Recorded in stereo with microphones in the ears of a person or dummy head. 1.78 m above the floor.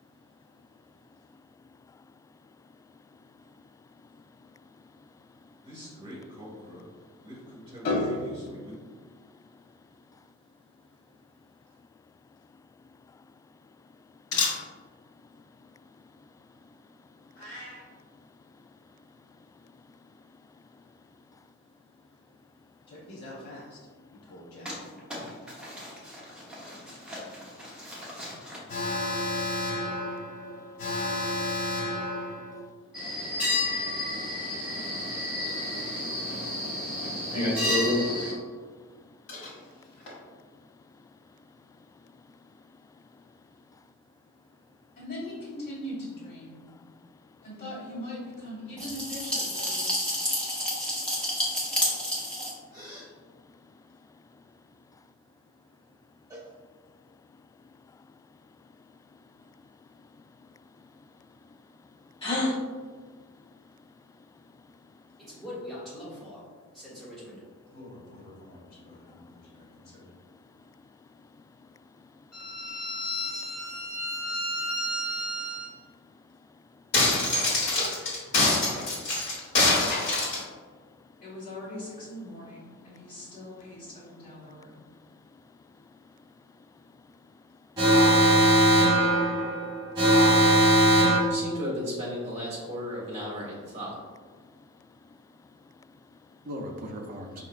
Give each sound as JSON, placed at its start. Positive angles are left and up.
{"t": 5.6, "sound": "a man speaking", "side_deg": -20, "distance_m": 1.7}
{"t": 7.8, "sound": "a piano", "side_deg": 50, "distance_m": 0.9}
{"t": 14.3, "sound": "a camera shutter", "side_deg": 65, "distance_m": 1.0}
{"t": 17.4, "sound": "a cat meowing", "side_deg": 55, "distance_m": 1.9}
{"t": 22.9, "sound": "a man speaking", "side_deg": 55, "distance_m": 0.9}
{"t": 24.6, "sound": "crumpling", "side_deg": 0, "distance_m": 1.0}
{"t": 28.7, "sound": "an alarm", "side_deg": 75, "distance_m": 1.6}
{"t": 32.9, "sound": "a bell", "side_deg": 0, "distance_m": 1.9}
{"t": 37.3, "sound": "a man speaking", "side_deg": -10, "distance_m": 1.3}
{"t": 39.3, "sound": "dishes clattering", "side_deg": 55, "distance_m": 1.4}
{"t": 45.0, "sound": "a woman speaking", "side_deg": 65, "distance_m": 2.0}
{"t": 48.8, "sound": "a pop", "side_deg": 15, "distance_m": 0.7}
{"t": 52.7, "sound": "a gasp", "side_deg": -15, "distance_m": 1.4}
{"t": 56.3, "sound": "a cowbell", "side_deg": -15, "distance_m": 0.5}
{"t": 62.2, "sound": "a gasp", "side_deg": 35, "distance_m": 0.8}
{"t": 65.2, "sound": "a man speaking", "side_deg": 10, "distance_m": 1.7}
{"t": 67.7, "sound": "a man speaking", "side_deg": 60, "distance_m": 2.0}
{"t": 72.3, "sound": "a violin", "side_deg": 5, "distance_m": 0.9}
{"t": 76.9, "sound": "breaking glass", "side_deg": 60, "distance_m": 1.7}
{"t": 81.2, "sound": "a woman speaking", "side_deg": 55, "distance_m": 1.9}
{"t": 87.8, "sound": "an alarm", "side_deg": -15, "distance_m": 0.7}
{"t": 91.3, "sound": "a man speaking", "side_deg": -25, "distance_m": 1.0}
{"t": 96.5, "sound": "a man speaking", "side_deg": -45, "distance_m": 0.5}